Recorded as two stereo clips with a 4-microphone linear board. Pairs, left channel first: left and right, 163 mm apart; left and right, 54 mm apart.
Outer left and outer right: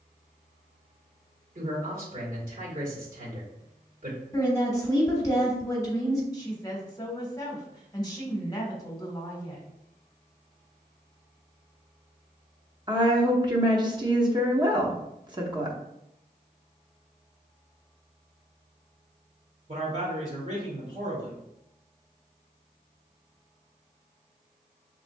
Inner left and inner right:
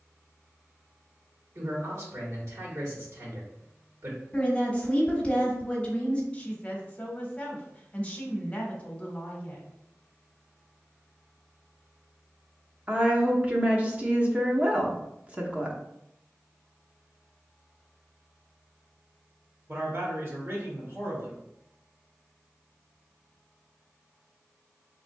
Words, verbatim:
To her offspring, the tigress is tender, but in that sleep of death, what dreams she says so herself, and she never told a lie yet. I hope your majesty is very well, said Gluck. When our batteries are raking them horribly.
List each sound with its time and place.
1.6 s a man speaking: 55° right (ahead or behind), 2 m
4.3 s a woman speaking: 20° left (ahead or behind), 1.3 m
6.3 s a woman speaking: 25° left (ahead or behind), 1.2 m
12.9 s a woman speaking: 25° right (ahead or behind), 0.7 m
19.7 s a man speaking: 50° right (ahead or behind), 2.0 m